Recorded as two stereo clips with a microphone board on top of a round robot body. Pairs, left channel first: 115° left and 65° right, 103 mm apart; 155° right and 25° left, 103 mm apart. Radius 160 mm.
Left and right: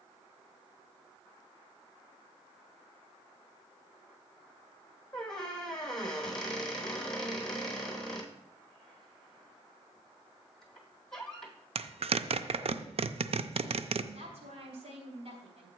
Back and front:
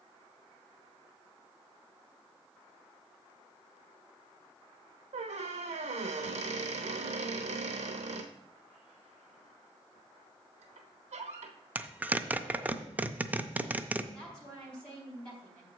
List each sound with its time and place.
5.1 s a squeak: 25° left, 0.9 m
11.8 s a zipper: 50° right, 0.5 m
14.1 s a woman speaking: 75° right, 4 m